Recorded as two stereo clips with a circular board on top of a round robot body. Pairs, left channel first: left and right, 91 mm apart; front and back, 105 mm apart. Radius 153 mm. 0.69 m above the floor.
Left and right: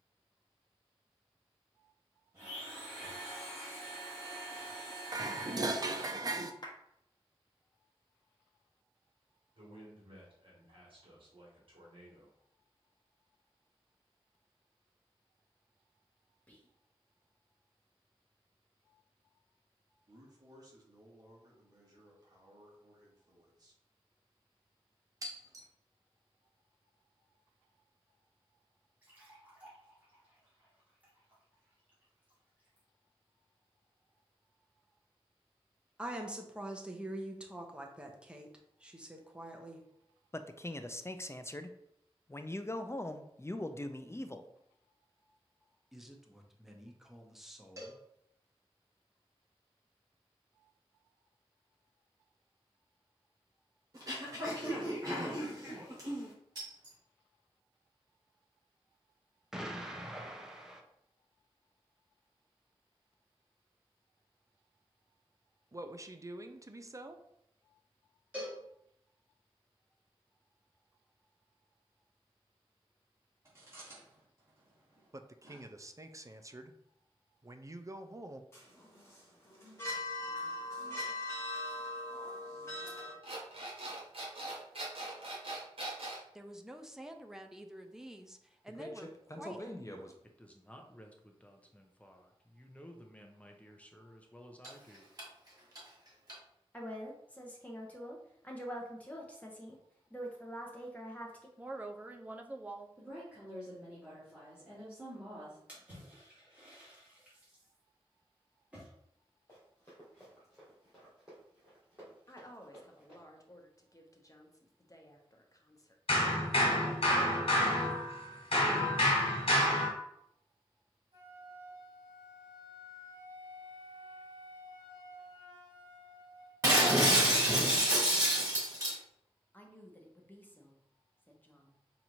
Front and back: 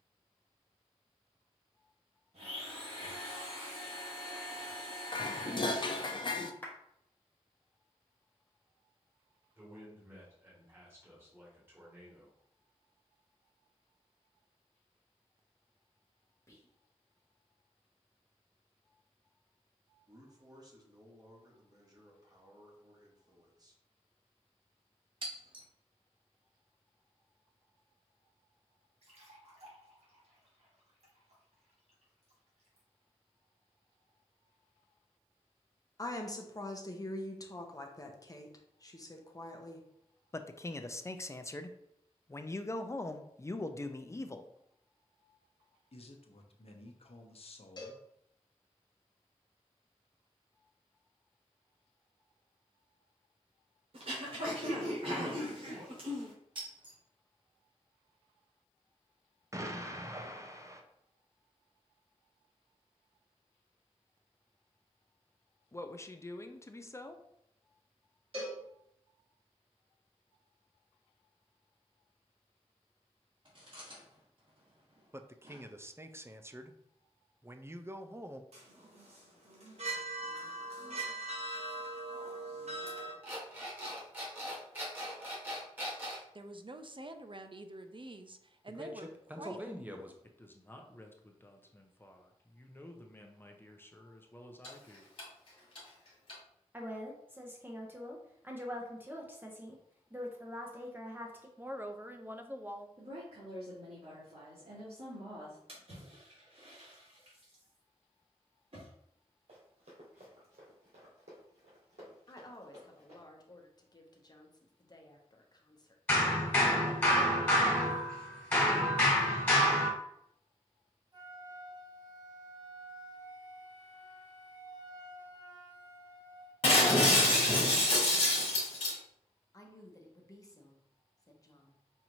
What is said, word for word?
The wind met and passed us like a tornado. B. Brute force is no longer the measure of power or influence. I am surprised to hear you talk like that, Kate, she said quietly. But the king of the snakes answered, when you go home, you will do me evil. Is it what many call the soul? What was she doing to be so? But the king of the snakes answered, when you go home, there was no sand around either of these, and the they were quite... Pennsylvania was... It does not rest with Dodson and Fogg. You know the men, my dear sir, as well as I do. I will, says King O'Toole, and you're welcome to it, says he, though it's the last acre I have to get. Moreover, in one of the walls, the bright colours of many butterflies and of some moths. I always have a large order to give to Johnson's the day after a concert. I knew that it would be so, said John.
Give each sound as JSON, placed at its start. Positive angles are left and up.
{"t": 2.3, "sound": "a blender", "azimuth_deg": -155, "distance_m": 2.0}
{"t": 5.1, "sound": "dishes clattering", "azimuth_deg": -40, "distance_m": 0.5}
{"t": 6.6, "sound": "a clap", "azimuth_deg": 70, "distance_m": 1.1}
{"t": 9.6, "sound": "a man speaking", "azimuth_deg": -110, "distance_m": 1.7}
{"t": 16.5, "sound": "whispering", "azimuth_deg": 30, "distance_m": 1.0}
{"t": 20.1, "sound": "a man speaking", "azimuth_deg": -130, "distance_m": 1.5}
{"t": 25.2, "sound": "breaking glass", "azimuth_deg": -140, "distance_m": 0.7}
{"t": 29.0, "sound": "a splash", "azimuth_deg": -165, "distance_m": 1.4}
{"t": 36.0, "sound": "a woman speaking", "azimuth_deg": -20, "distance_m": 0.9}
{"t": 40.3, "sound": "a man speaking", "azimuth_deg": 45, "distance_m": 0.5}
{"t": 45.9, "sound": "a man speaking", "azimuth_deg": -5, "distance_m": 0.8}
{"t": 47.8, "sound": "a cowbell", "azimuth_deg": -40, "distance_m": 1.1}
{"t": 53.9, "sound": "throat clearing", "azimuth_deg": -145, "distance_m": 0.9}
{"t": 56.5, "sound": "breaking glass", "azimuth_deg": -135, "distance_m": 1.9}
{"t": 59.5, "sound": "an explosion", "azimuth_deg": -170, "distance_m": 0.8}
{"t": 65.7, "sound": "a woman speaking", "azimuth_deg": -50, "distance_m": 0.6}
{"t": 68.3, "sound": "a cowbell", "azimuth_deg": -160, "distance_m": 2.5}
{"t": 73.5, "sound": "chewing", "azimuth_deg": -145, "distance_m": 2.5}
{"t": 75.1, "sound": "a man speaking", "azimuth_deg": -125, "distance_m": 0.5}
{"t": 78.5, "sound": "a chime", "azimuth_deg": 155, "distance_m": 0.8}
{"t": 83.2, "sound": "an alarm clock", "azimuth_deg": -110, "distance_m": 1.5}
{"t": 86.3, "sound": "a woman speaking", "azimuth_deg": -175, "distance_m": 0.6}
{"t": 88.7, "sound": "a man speaking", "azimuth_deg": 115, "distance_m": 0.7}
{"t": 90.2, "sound": "a man speaking", "azimuth_deg": 35, "distance_m": 0.8}
{"t": 94.6, "sound": "ticking", "azimuth_deg": -40, "distance_m": 1.5}
{"t": 96.7, "sound": "a woman speaking", "azimuth_deg": 140, "distance_m": 0.9}
{"t": 101.6, "sound": "a woman speaking", "azimuth_deg": -135, "distance_m": 0.6}
{"t": 103.0, "sound": "a woman speaking", "azimuth_deg": -170, "distance_m": 2.0}
{"t": 105.7, "sound": "a splash", "azimuth_deg": -165, "distance_m": 2.0}
{"t": 109.5, "sound": "running footsteps", "azimuth_deg": 155, "distance_m": 1.6}
{"t": 112.3, "sound": "a woman speaking", "azimuth_deg": 45, "distance_m": 0.9}
{"t": 116.1, "sound": "hammering", "azimuth_deg": 75, "distance_m": 1.6}
{"t": 121.1, "sound": "a flute", "azimuth_deg": -130, "distance_m": 1.0}
{"t": 126.6, "sound": "breaking glass", "azimuth_deg": -35, "distance_m": 1.5}
{"t": 129.5, "sound": "a woman speaking", "azimuth_deg": 30, "distance_m": 1.1}